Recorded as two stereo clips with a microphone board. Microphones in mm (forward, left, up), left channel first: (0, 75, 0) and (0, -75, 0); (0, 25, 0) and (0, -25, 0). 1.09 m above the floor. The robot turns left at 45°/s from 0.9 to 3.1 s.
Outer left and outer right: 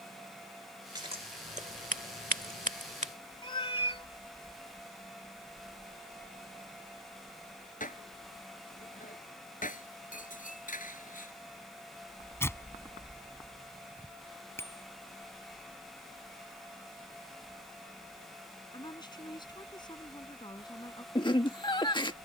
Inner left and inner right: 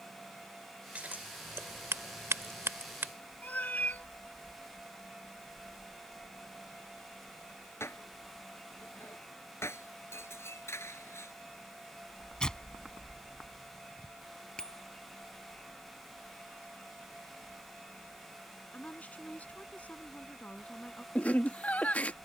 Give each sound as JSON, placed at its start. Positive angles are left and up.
{"t": 0.9, "sound": "scissors", "side_deg": -30}
{"t": 3.4, "sound": "a cat meowing", "side_deg": 35}
{"t": 7.8, "sound": "dishes clattering", "side_deg": 65}
{"t": 12.4, "sound": "tearing paper", "side_deg": 15}
{"t": 14.6, "sound": "a bicycle bell", "side_deg": 15}
{"t": 18.7, "sound": "a woman speaking", "side_deg": 30}
{"t": 21.1, "sound": "laughter", "side_deg": 30}